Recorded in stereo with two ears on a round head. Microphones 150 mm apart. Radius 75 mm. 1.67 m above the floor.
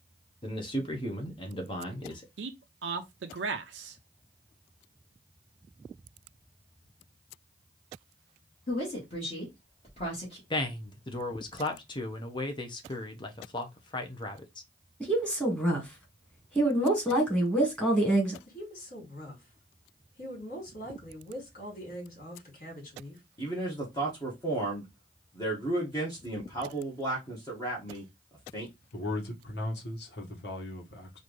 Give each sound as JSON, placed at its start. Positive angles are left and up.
{"t": 0.4, "sound": "a man speaking", "side_deg": 30, "distance_m": 1.0}
{"t": 2.4, "sound": "a man speaking", "side_deg": -75, "distance_m": 0.6}
{"t": 8.7, "sound": "a woman speaking", "side_deg": 35, "distance_m": 1.9}
{"t": 10.5, "sound": "a man speaking", "side_deg": 30, "distance_m": 0.8}
{"t": 15.0, "sound": "a woman speaking", "side_deg": 5, "distance_m": 2.0}
{"t": 18.5, "sound": "a woman speaking", "side_deg": 50, "distance_m": 3.0}
{"t": 23.4, "sound": "a man speaking", "side_deg": 20, "distance_m": 1.3}
{"t": 28.9, "sound": "a man speaking", "side_deg": 70, "distance_m": 1.2}